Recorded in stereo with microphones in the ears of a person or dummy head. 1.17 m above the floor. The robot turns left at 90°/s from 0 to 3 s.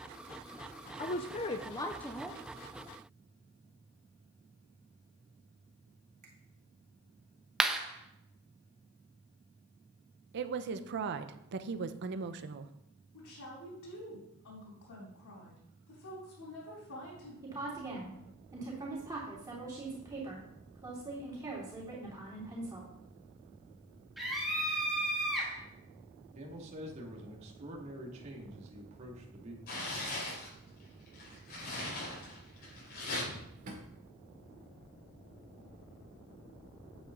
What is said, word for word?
I was very polite to her. It was his pride that he was unemotional. What shall we do? Uncle Clem cried. The folks will never find him. He paused again and took from his pocket several sheets of paper, closely and carelessly written upon in pencil. Campbell says there was an extraordinary change as he approached the vehicle.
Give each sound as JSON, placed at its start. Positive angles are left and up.
{"t": 1.0, "sound": "a woman speaking", "side_deg": 25, "distance_m": 0.6}
{"t": 6.2, "sound": "a finger snap", "side_deg": -35, "distance_m": 2.0}
{"t": 7.6, "sound": "a clap", "side_deg": -5, "distance_m": 0.9}
{"t": 10.3, "sound": "a woman speaking", "side_deg": -55, "distance_m": 0.8}
{"t": 13.1, "sound": "a woman speaking", "side_deg": 75, "distance_m": 4.0}
{"t": 17.4, "sound": "a woman speaking", "side_deg": -15, "distance_m": 3.0}
{"t": 24.2, "sound": "a scream", "side_deg": 0, "distance_m": 1.8}
{"t": 26.4, "sound": "a man speaking", "side_deg": -40, "distance_m": 2.0}
{"t": 29.7, "sound": "tearing paper", "side_deg": 45, "distance_m": 5.0}
{"t": 33.3, "sound": "a drawer", "side_deg": -45, "distance_m": 2.5}